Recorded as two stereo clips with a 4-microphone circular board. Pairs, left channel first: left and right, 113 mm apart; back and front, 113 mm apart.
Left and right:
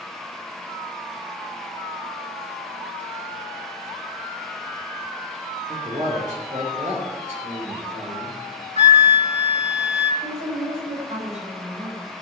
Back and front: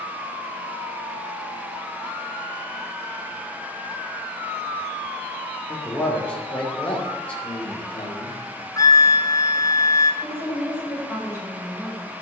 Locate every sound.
5.7 s a man speaking: 100° right, 2.5 m
8.8 s a flute: 120° right, 1.4 m
10.2 s a woman speaking: 70° right, 5.5 m